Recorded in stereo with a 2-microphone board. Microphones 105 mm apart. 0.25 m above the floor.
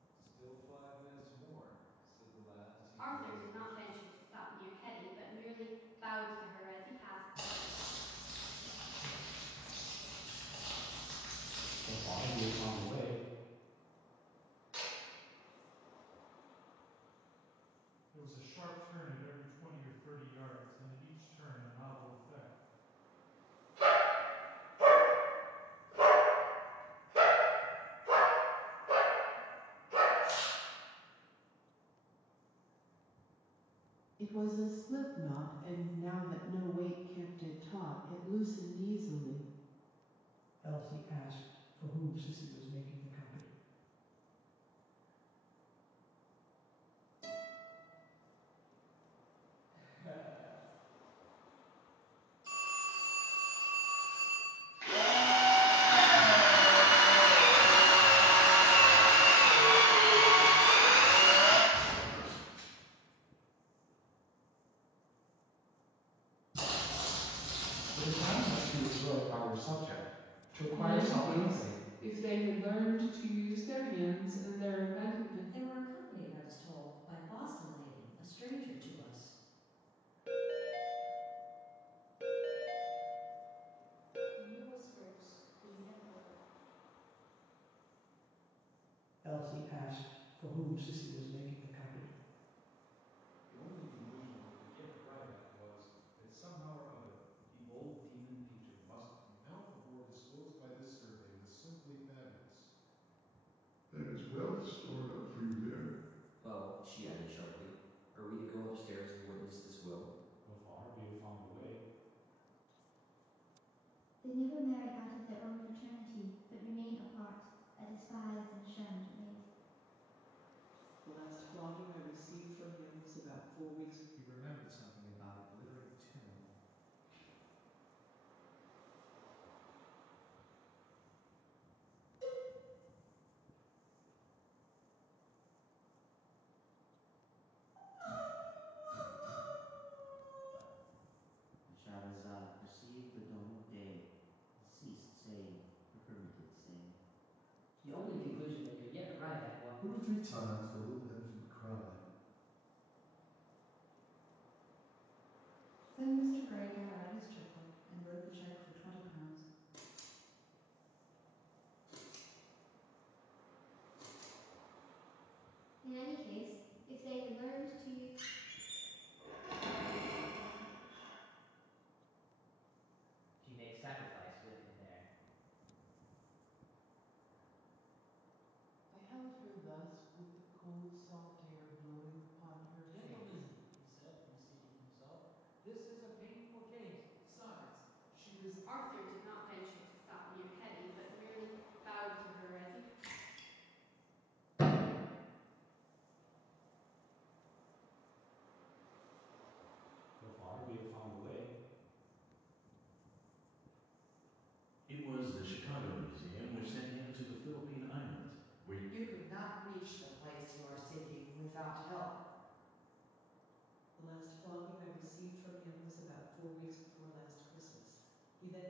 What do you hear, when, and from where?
0.2 s a man speaking: 30° right (ahead or behind), 1.2 m
3.0 s a woman speaking: 10° left (ahead or behind), 1.6 m
7.4 s crumpling: 10° left (ahead or behind), 0.7 m
11.9 s a man speaking: 15° right (ahead or behind), 1.0 m
14.7 s a camera shutter: 10° right (ahead or behind), 1.0 m
18.1 s a man speaking: 30° left (ahead or behind), 1.6 m
23.8 s a dog barking: 60° right (ahead or behind), 0.7 m
30.3 s chewing: 40° left (ahead or behind), 1.7 m
34.2 s a woman speaking: 25° left (ahead or behind), 1.1 m
40.6 s a man speaking: 20° left (ahead or behind), 0.9 m
47.2 s a guitar: 35° right (ahead or behind), 0.7 m
49.7 s laughter: 30° right (ahead or behind), 1.5 m
52.4 s a phone ringing: 30° right (ahead or behind), 1.4 m
54.8 s a drill: 25° left (ahead or behind), 0.7 m
61.7 s a gunshot: 10° left (ahead or behind), 1.5 m
66.5 s crumpling: 45° right (ahead or behind), 1.5 m
68.0 s a man speaking: 15° right (ahead or behind), 0.9 m
70.7 s a woman speaking: 15° right (ahead or behind), 1.1 m
75.5 s a woman speaking: 40° left (ahead or behind), 1.9 m
80.3 s a ringtone: 15° right (ahead or behind), 0.6 m
84.4 s a woman speaking: 35° left (ahead or behind), 2.0 m
89.2 s a man speaking: 20° right (ahead or behind), 1.2 m
93.5 s a man speaking: 25° right (ahead or behind), 1.1 m
99.2 s a man speaking: 30° left (ahead or behind), 1.2 m
103.9 s a man speaking: 10° right (ahead or behind), 1.3 m
106.4 s a man speaking: 5° right (ahead or behind), 1.0 m
110.5 s a man speaking: 35° right (ahead or behind), 1.2 m
114.2 s a woman speaking: 20° left (ahead or behind), 0.9 m
121.0 s a woman speaking: 30° right (ahead or behind), 1.6 m
124.2 s a man speaking: centre (ahead or behind), 1.0 m
127.1 s whispering: 45° left (ahead or behind), 1.5 m
132.2 s a cowbell: 25° right (ahead or behind), 1.8 m
137.8 s crying: 40° left (ahead or behind), 1.8 m
141.7 s a man speaking: 25° left (ahead or behind), 1.0 m
147.8 s a man speaking: 10° left (ahead or behind), 1.2 m
149.8 s a man speaking: 20° right (ahead or behind), 1.4 m
156.0 s a woman speaking: 25° left (ahead or behind), 1.2 m
159.7 s a camera shutter: 40° left (ahead or behind), 0.6 m
165.8 s a woman speaking: 45° left (ahead or behind), 1.7 m
168.2 s a squeak: 55° right (ahead or behind), 0.6 m
173.4 s a man speaking: 15° left (ahead or behind), 0.9 m
178.9 s a woman speaking: 20° right (ahead or behind), 0.9 m
182.9 s a man speaking: 5° right (ahead or behind), 1.1 m
187.2 s a woman speaking: 25° right (ahead or behind), 1.4 m
188.7 s a woman speaking: 15° right (ahead or behind), 1.7 m
193.0 s a splash: centre (ahead or behind), 0.6 m
194.6 s a thud: 40° left (ahead or behind), 0.6 m
200.2 s a man speaking: 20° right (ahead or behind), 1.5 m
204.9 s a man speaking: 25° right (ahead or behind), 1.0 m
208.9 s a woman speaking: 10° left (ahead or behind), 1.2 m
214.0 s a woman speaking: 35° left (ahead or behind), 1.4 m